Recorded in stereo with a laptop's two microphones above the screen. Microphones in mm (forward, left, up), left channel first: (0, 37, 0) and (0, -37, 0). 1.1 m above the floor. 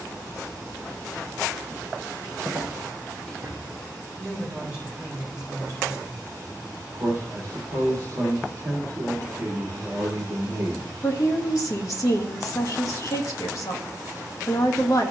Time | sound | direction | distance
2.5 | footsteps | 20° right (ahead or behind) | 2.5 m
4.2 | a woman speaking | 15° right (ahead or behind) | 4.5 m
6.9 | a man speaking | 50° right (ahead or behind) | 2.5 m
11.0 | a woman speaking | 50° left (ahead or behind) | 1.6 m